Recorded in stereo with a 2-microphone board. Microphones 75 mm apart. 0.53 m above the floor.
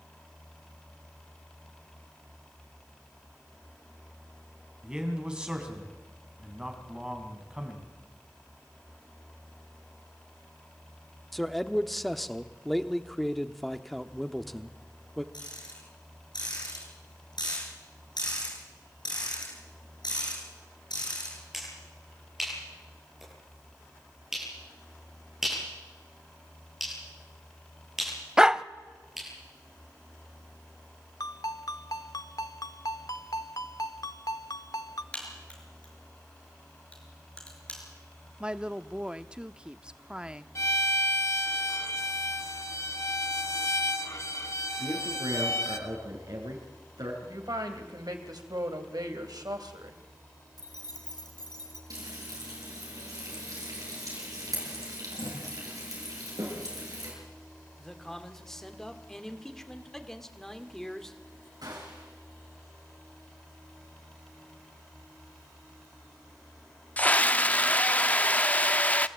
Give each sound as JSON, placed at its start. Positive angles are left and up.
{"t": 4.8, "sound": "a man speaking", "side_deg": -15, "distance_m": 3.5}
{"t": 11.3, "sound": "a man speaking", "side_deg": 0, "distance_m": 1.0}
{"t": 15.3, "sound": "a rattle", "side_deg": 80, "distance_m": 9.0}
{"t": 21.5, "sound": "a finger snap", "side_deg": -5, "distance_m": 9.5}
{"t": 28.4, "sound": "a dog barking", "side_deg": -10, "distance_m": 0.6}
{"t": 31.2, "sound": "a ringtone", "side_deg": 55, "distance_m": 0.9}
{"t": 35.1, "sound": "a crack", "side_deg": 15, "distance_m": 6.0}
{"t": 38.4, "sound": "a woman speaking", "side_deg": -15, "distance_m": 0.7}
{"t": 40.5, "sound": "a violin", "side_deg": 45, "distance_m": 1.4}
{"t": 44.8, "sound": "a man speaking", "side_deg": -65, "distance_m": 6.0}
{"t": 47.2, "sound": "a woman speaking", "side_deg": -65, "distance_m": 3.0}
{"t": 50.6, "sound": "keys jangling", "side_deg": 75, "distance_m": 4.5}
{"t": 51.9, "sound": "frying", "side_deg": -55, "distance_m": 8.0}
{"t": 57.8, "sound": "a man speaking", "side_deg": 5, "distance_m": 1.8}
{"t": 61.6, "sound": "a gunshot", "side_deg": -70, "distance_m": 6.0}
{"t": 67.0, "sound": "a scream", "side_deg": 20, "distance_m": 0.8}